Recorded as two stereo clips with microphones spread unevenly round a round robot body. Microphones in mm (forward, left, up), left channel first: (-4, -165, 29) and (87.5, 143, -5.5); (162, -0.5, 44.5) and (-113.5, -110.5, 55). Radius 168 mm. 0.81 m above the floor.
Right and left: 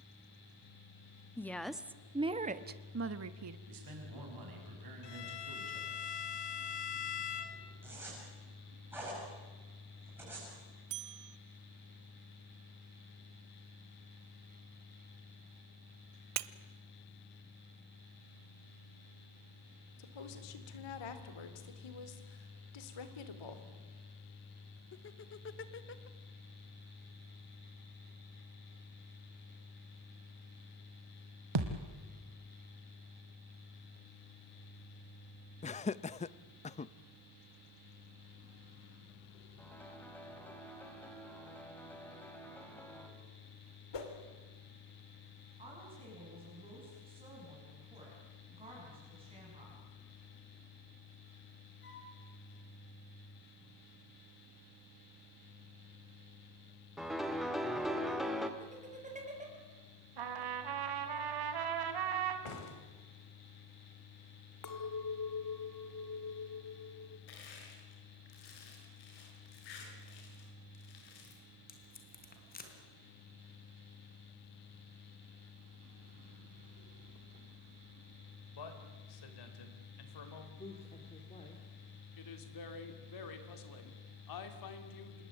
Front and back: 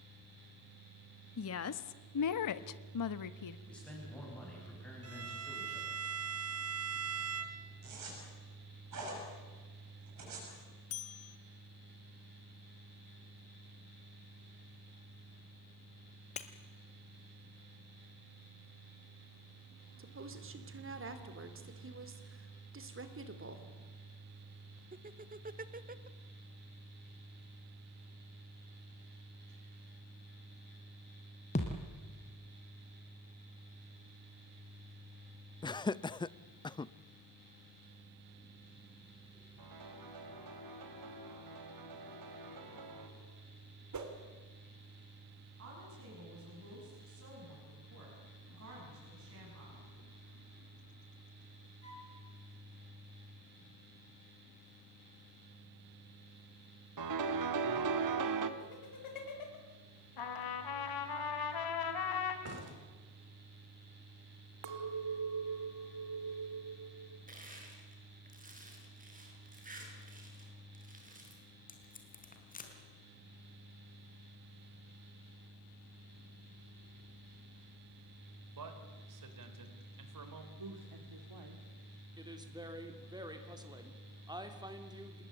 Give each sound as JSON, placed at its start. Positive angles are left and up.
{"t": 1.4, "sound": "a woman speaking", "azimuth_deg": -20, "distance_m": 1.3}
{"t": 3.7, "sound": "a man speaking", "azimuth_deg": 110, "distance_m": 6.0}
{"t": 5.0, "sound": "a violin", "azimuth_deg": -115, "distance_m": 2.5}
{"t": 7.8, "sound": "a zipper", "azimuth_deg": 155, "distance_m": 8.5}
{"t": 10.9, "sound": "a bell", "azimuth_deg": 60, "distance_m": 1.0}
{"t": 16.4, "sound": "breaking glass", "azimuth_deg": 85, "distance_m": 0.7}
{"t": 20.0, "sound": "a woman speaking", "azimuth_deg": -110, "distance_m": 3.0}
{"t": 24.9, "sound": "laughter", "azimuth_deg": -125, "distance_m": 1.1}
{"t": 31.6, "sound": "a thud", "azimuth_deg": 95, "distance_m": 2.0}
{"t": 35.6, "sound": "laughter", "azimuth_deg": -40, "distance_m": 0.6}
{"t": 39.6, "sound": "a piano", "azimuth_deg": 170, "distance_m": 2.5}
{"t": 43.9, "sound": "a whoosh", "azimuth_deg": -130, "distance_m": 3.0}
{"t": 45.6, "sound": "a woman speaking", "azimuth_deg": 150, "distance_m": 6.0}
{"t": 51.8, "sound": "a flute", "azimuth_deg": -50, "distance_m": 7.5}
{"t": 57.0, "sound": "a piano", "azimuth_deg": 165, "distance_m": 1.2}
{"t": 58.6, "sound": "laughter", "azimuth_deg": 5, "distance_m": 6.5}
{"t": 60.2, "sound": "a trumpet", "azimuth_deg": 55, "distance_m": 2.5}
{"t": 62.5, "sound": "a door slam", "azimuth_deg": -115, "distance_m": 3.5}
{"t": 64.6, "sound": "a clink", "azimuth_deg": -150, "distance_m": 2.5}
{"t": 67.3, "sound": "crushing", "azimuth_deg": -95, "distance_m": 6.0}
{"t": 71.7, "sound": "tape being pulled", "azimuth_deg": -40, "distance_m": 3.5}
{"t": 78.6, "sound": "a man speaking", "azimuth_deg": -135, "distance_m": 3.5}
{"t": 80.6, "sound": "a woman speaking", "azimuth_deg": 180, "distance_m": 2.5}
{"t": 82.2, "sound": "a woman speaking", "azimuth_deg": -80, "distance_m": 3.0}